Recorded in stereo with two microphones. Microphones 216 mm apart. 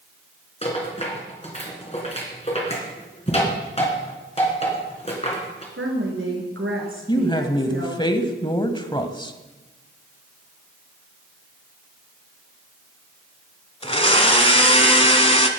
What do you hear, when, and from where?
0.6 s a rattle: 30° left (ahead or behind), 3.5 m
5.8 s a woman speaking: 70° right (ahead or behind), 4 m
7.1 s a woman speaking: 20° left (ahead or behind), 1.1 m
13.8 s a blender: 25° left (ahead or behind), 1.1 m